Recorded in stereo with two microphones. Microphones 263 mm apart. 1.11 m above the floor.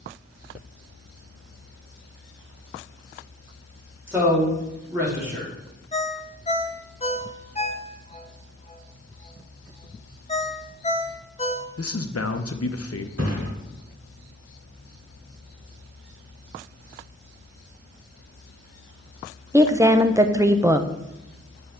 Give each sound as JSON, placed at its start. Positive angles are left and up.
{"t": 4.1, "sound": "a man speaking", "side_deg": -10, "distance_m": 3.0}
{"t": 5.9, "sound": "a ringtone", "side_deg": 25, "distance_m": 0.6}
{"t": 11.8, "sound": "a man speaking", "side_deg": 60, "distance_m": 0.8}
{"t": 13.2, "sound": "a thud", "side_deg": -60, "distance_m": 2.0}
{"t": 19.5, "sound": "a woman speaking", "side_deg": -10, "distance_m": 0.6}